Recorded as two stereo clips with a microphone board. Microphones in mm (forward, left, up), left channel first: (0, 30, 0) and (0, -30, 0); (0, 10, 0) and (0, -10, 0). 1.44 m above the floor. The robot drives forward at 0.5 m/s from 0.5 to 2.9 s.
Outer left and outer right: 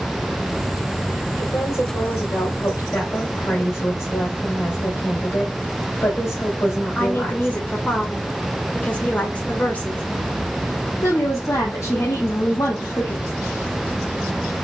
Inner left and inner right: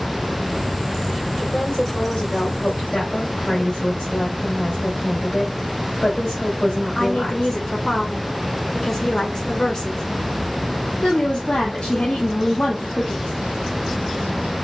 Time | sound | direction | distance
1.4 | a woman speaking | 75° left (ahead or behind) | 2.5 m
7.0 | a woman speaking | 25° left (ahead or behind) | 1.6 m
11.0 | a woman speaking | 60° left (ahead or behind) | 1.6 m